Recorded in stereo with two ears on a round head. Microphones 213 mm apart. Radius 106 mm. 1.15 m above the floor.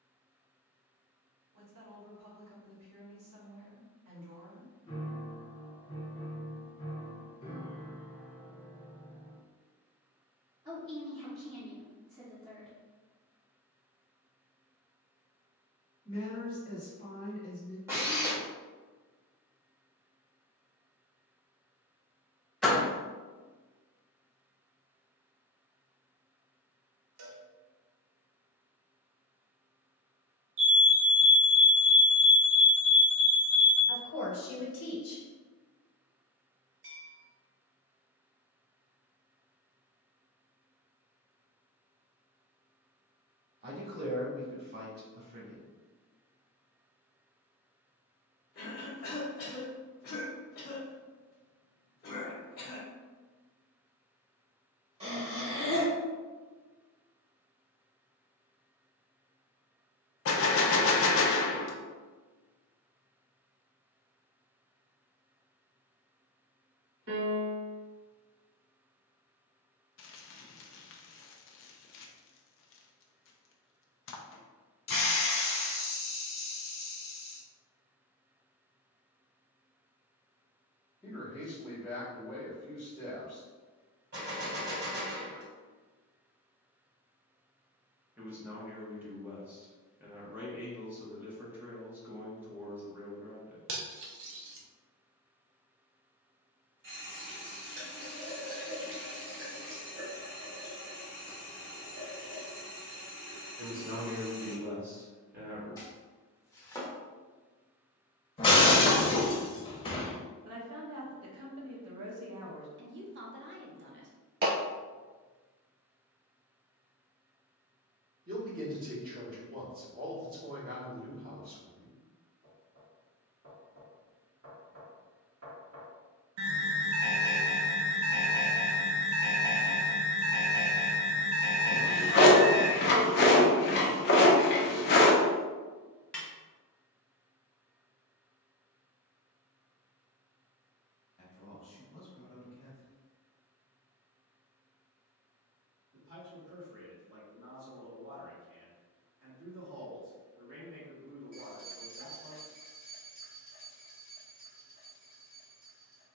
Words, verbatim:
What's that old republic up in the Pyrenees somewhere? Andorra? Oh, Amy had candy, said the third. Manners as fine as new. Of course, she would teach. I declare we could fight a frigate. Peter hastily backed away a few steps. It was now nearly due west, and at right angles to the different trails going towards the Rio Grande. It was now nearly due west, and at... When I found out that the company of the Rosy Hours... And you thought that I had done it. You'll begin to take charge at once of all that's going on in the new house, will you? After all, she was brought up a Catholic. The pipes were perforated like the nozzle of a watering can, and through the holes, the rainmaker blew the water towards that part.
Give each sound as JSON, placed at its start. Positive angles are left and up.
{"t": 1.5, "sound": "a woman speaking", "side_deg": -75, "distance_m": 1.8}
{"t": 4.9, "sound": "a piano", "side_deg": 20, "distance_m": 1.8}
{"t": 10.7, "sound": "a woman speaking", "side_deg": -20, "distance_m": 0.7}
{"t": 16.1, "sound": "a woman speaking", "side_deg": 20, "distance_m": 1.8}
{"t": 17.9, "sound": "a drill", "side_deg": -10, "distance_m": 1.4}
{"t": 22.6, "sound": "a door slam", "side_deg": 0, "distance_m": 0.6}
{"t": 27.2, "sound": "a cowbell", "side_deg": -70, "distance_m": 0.6}
{"t": 30.6, "sound": "a fire alarm", "side_deg": -55, "distance_m": 1.5}
{"t": 33.9, "sound": "a woman speaking", "side_deg": 65, "distance_m": 1.1}
{"t": 36.8, "sound": "a bell", "side_deg": -55, "distance_m": 0.9}
{"t": 43.6, "sound": "a man speaking", "side_deg": -45, "distance_m": 1.4}
{"t": 48.5, "sound": "a cough", "side_deg": 40, "distance_m": 1.0}
{"t": 55.0, "sound": "breathing", "side_deg": -30, "distance_m": 1.1}
{"t": 60.2, "sound": "a gunshot", "side_deg": 60, "distance_m": 0.5}
{"t": 67.1, "sound": "a piano", "side_deg": -60, "distance_m": 1.8}
{"t": 70.0, "sound": "crumpling", "side_deg": 55, "distance_m": 0.5}
{"t": 74.9, "sound": "a hiss", "side_deg": 55, "distance_m": 1.2}
{"t": 81.0, "sound": "a man speaking", "side_deg": 5, "distance_m": 1.3}
{"t": 84.1, "sound": "a gunshot", "side_deg": -55, "distance_m": 1.9}
{"t": 88.2, "sound": "a man speaking", "side_deg": -10, "distance_m": 1.0}
{"t": 93.7, "sound": "cutlery clinking", "side_deg": -55, "distance_m": 0.6}
{"t": 96.8, "sound": "a running tap", "side_deg": -55, "distance_m": 1.4}
{"t": 103.6, "sound": "a man speaking", "side_deg": -40, "distance_m": 0.9}
{"t": 105.8, "sound": "chopping", "side_deg": 15, "distance_m": 0.8}
{"t": 108.4, "sound": "breaking glass", "side_deg": 25, "distance_m": 0.8}
{"t": 110.5, "sound": "a woman speaking", "side_deg": -70, "distance_m": 0.9}
{"t": 112.8, "sound": "a woman speaking", "side_deg": -50, "distance_m": 0.8}
{"t": 114.4, "sound": "a clap", "side_deg": -45, "distance_m": 1.2}
{"t": 118.3, "sound": "a man speaking", "side_deg": -40, "distance_m": 1.3}
{"t": 122.4, "sound": "knocking", "side_deg": -60, "distance_m": 1.6}
{"t": 126.4, "sound": "an alarm", "side_deg": -65, "distance_m": 0.8}
{"t": 131.7, "sound": "a drawer", "side_deg": 45, "distance_m": 0.7}
{"t": 136.1, "sound": "a snare drum", "side_deg": 5, "distance_m": 0.6}
{"t": 141.2, "sound": "a man speaking", "side_deg": 25, "distance_m": 1.4}
{"t": 145.9, "sound": "a man speaking", "side_deg": -50, "distance_m": 1.4}
{"t": 151.3, "sound": "keys jangling", "side_deg": -85, "distance_m": 1.9}